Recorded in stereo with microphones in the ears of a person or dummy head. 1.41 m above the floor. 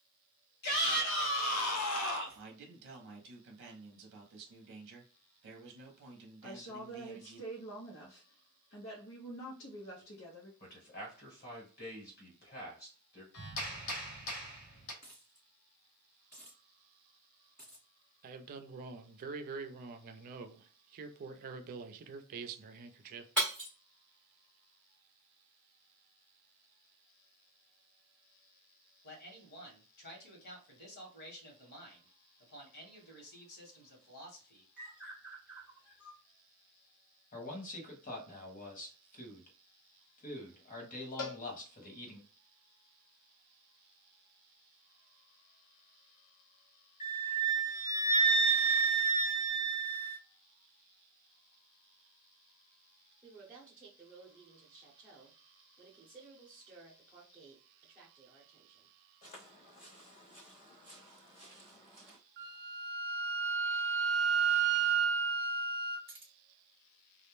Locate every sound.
0.6 s a shout: 60° left (ahead or behind), 1.2 m; by 2.5 s 35° left (ahead or behind), 0.5 m
2.4 s a man speaking: 70° right (ahead or behind), 0.7 m
6.4 s a woman speaking: 60° left (ahead or behind), 0.7 m
10.6 s a man speaking: 50° left (ahead or behind), 1.3 m
13.3 s a clap: 80° left, 1.2 m
15.0 s a dropped coin: 10° left (ahead or behind), 1.5 m
18.2 s a man speaking: 45° right (ahead or behind), 0.5 m
23.4 s breaking glass: 5° left (ahead or behind), 1.0 m
29.0 s a man speaking: 60° left (ahead or behind), 1.3 m
34.8 s a bird: 10° right (ahead or behind), 0.9 m
37.3 s a man speaking: 45° left (ahead or behind), 1.1 m
41.2 s a cowbell: 70° left (ahead or behind), 0.5 m
47.0 s a flute: 45° left (ahead or behind), 1.0 m
53.2 s a woman speaking: 10° right (ahead or behind), 0.8 m
59.2 s footsteps: 35° left (ahead or behind), 1.7 m; by 62.2 s 10° right (ahead or behind), 1.5 m
62.4 s a flute: 60° right (ahead or behind), 0.6 m
66.1 s keys jangling: 15° right (ahead or behind), 0.6 m